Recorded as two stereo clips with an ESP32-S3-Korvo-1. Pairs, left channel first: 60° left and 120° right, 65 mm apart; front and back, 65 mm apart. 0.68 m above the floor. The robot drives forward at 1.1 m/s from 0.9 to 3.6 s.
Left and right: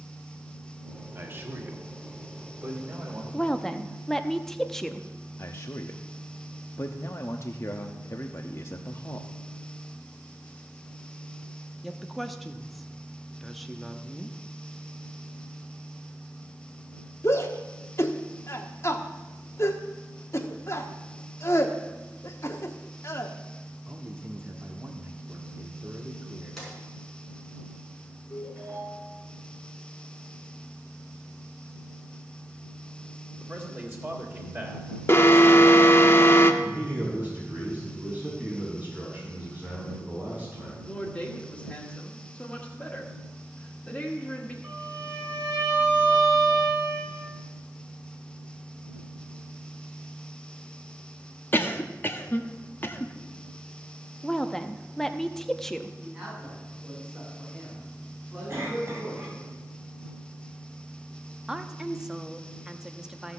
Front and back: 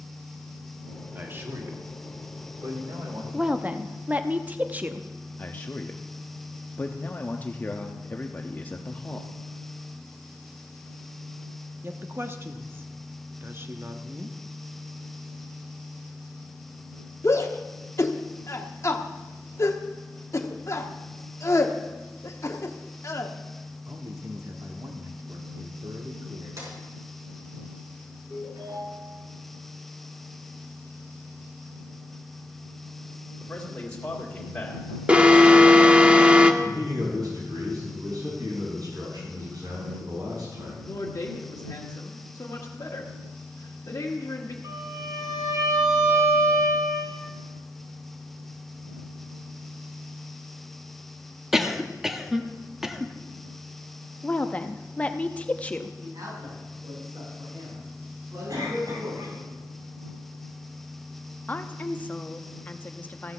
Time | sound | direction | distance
1.1 | a man speaking | 140° right | 1.3 m
3.3 | a woman speaking | 85° left | 0.6 m
5.4 | a man speaking | 50° left | 0.7 m
11.8 | a woman speaking | 150° left | 0.9 m
17.2 | a shout | 30° left | 1.1 m
23.9 | a man speaking | 175° right | 1.3 m
26.6 | a drawer | 150° left | 4.5 m
28.3 | a ringtone | 165° left | 5 m
33.4 | a man speaking | 70° right | 1.9 m
35.1 | an alarm | 110° left | 0.8 m
36.6 | a man speaking | straight behind | 5 m
40.9 | a woman speaking | 5° right | 1.3 m
44.6 | a violin | 170° left | 6 m
51.5 | a cough | 95° left | 1.1 m
54.2 | a woman speaking | 10° right | 0.7 m
56.0 | a man speaking | 165° left | 5.5 m
58.5 | a cough | 170° right | 5.5 m
61.5 | a woman speaking | 45° right | 0.7 m